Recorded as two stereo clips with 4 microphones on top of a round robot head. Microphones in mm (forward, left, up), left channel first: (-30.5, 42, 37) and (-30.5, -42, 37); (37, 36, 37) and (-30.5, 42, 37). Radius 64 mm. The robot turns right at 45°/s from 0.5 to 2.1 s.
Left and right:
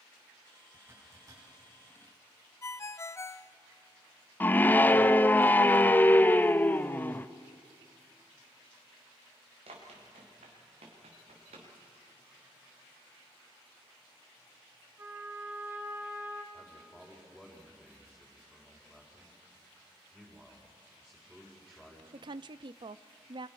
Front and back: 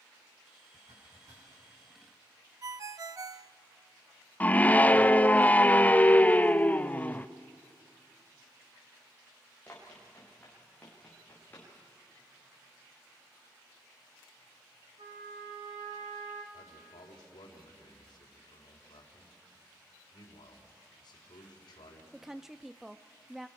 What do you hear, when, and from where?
0.7 s a zipper: 160° right, 8.5 m; by 1.7 s 115° right, 8.5 m
2.6 s a ringtone: 145° left, 0.8 m
4.4 s a scream: 40° left, 0.6 m
9.7 s running footsteps: 80° right, 6 m
15.0 s a trumpet: 155° right, 3 m
16.5 s a man speaking: 10° right, 4 m
22.1 s a woman speaking: 100° right, 0.7 m